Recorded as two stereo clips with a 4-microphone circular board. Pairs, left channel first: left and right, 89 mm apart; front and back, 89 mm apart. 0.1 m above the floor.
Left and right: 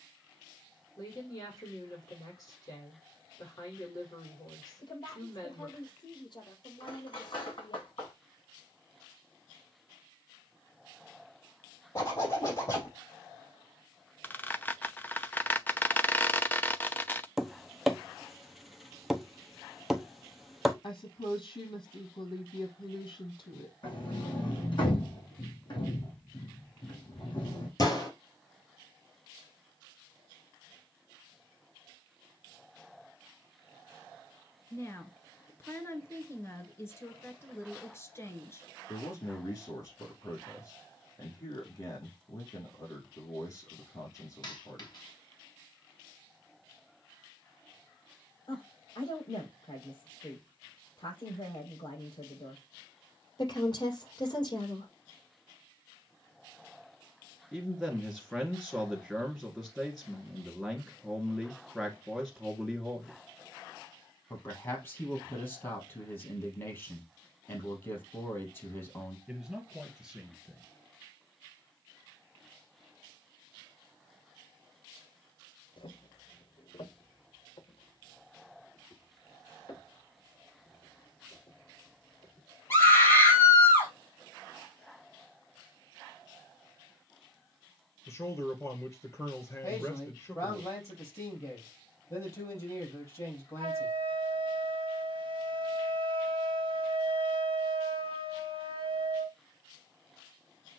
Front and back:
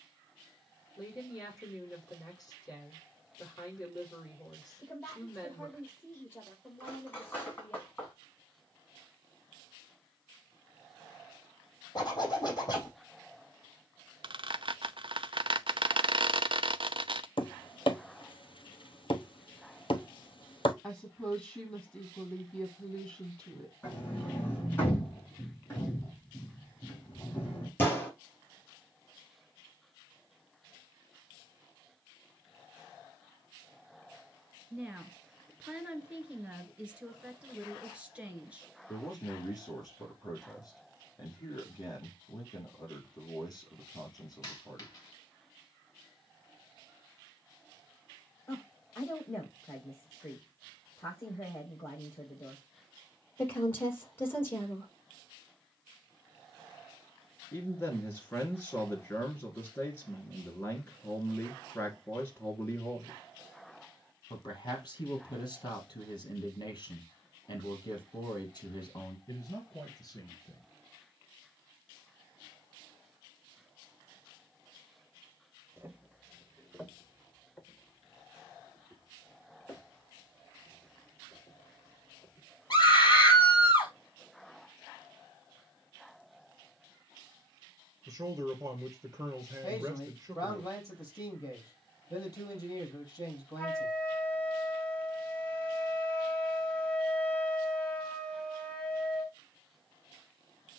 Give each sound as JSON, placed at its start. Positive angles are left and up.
{"t": 1.0, "sound": "a woman speaking", "azimuth_deg": 45, "distance_m": 6.0}
{"t": 4.8, "sound": "a woman speaking", "azimuth_deg": 65, "distance_m": 3.0}
{"t": 6.8, "sound": "cutlery clinking", "azimuth_deg": 70, "distance_m": 4.0}
{"t": 11.9, "sound": "a zipper", "azimuth_deg": 40, "distance_m": 4.0}
{"t": 14.2, "sound": "a squeak", "azimuth_deg": 160, "distance_m": 0.5}
{"t": 17.4, "sound": "tapping", "azimuth_deg": 0, "distance_m": 0.9}
{"t": 20.8, "sound": "a woman speaking", "azimuth_deg": 75, "distance_m": 3.0}
{"t": 23.8, "sound": "a sliding door", "azimuth_deg": 65, "distance_m": 5.0}
{"t": 27.8, "sound": "a gunshot", "azimuth_deg": 60, "distance_m": 2.5}
{"t": 34.7, "sound": "a woman speaking", "azimuth_deg": 110, "distance_m": 1.9}
{"t": 38.9, "sound": "a man speaking", "azimuth_deg": 40, "distance_m": 5.0}
{"t": 44.4, "sound": "a dropped coin", "azimuth_deg": 50, "distance_m": 2.5}
{"t": 48.5, "sound": "a woman speaking", "azimuth_deg": 60, "distance_m": 5.5}
{"t": 53.4, "sound": "a woman speaking", "azimuth_deg": 65, "distance_m": 3.0}
{"t": 57.5, "sound": "a man speaking", "azimuth_deg": 0, "distance_m": 1.6}
{"t": 64.3, "sound": "a man speaking", "azimuth_deg": 30, "distance_m": 3.0}
{"t": 69.3, "sound": "a man speaking", "azimuth_deg": -5, "distance_m": 2.0}
{"t": 75.8, "sound": "footsteps", "azimuth_deg": 110, "distance_m": 1.2}
{"t": 82.7, "sound": "a scream", "azimuth_deg": 35, "distance_m": 3.0}
{"t": 88.1, "sound": "a man speaking", "azimuth_deg": 135, "distance_m": 1.4}
{"t": 89.6, "sound": "a man speaking", "azimuth_deg": 40, "distance_m": 3.5}
{"t": 93.6, "sound": "a flute", "azimuth_deg": -75, "distance_m": 1.6}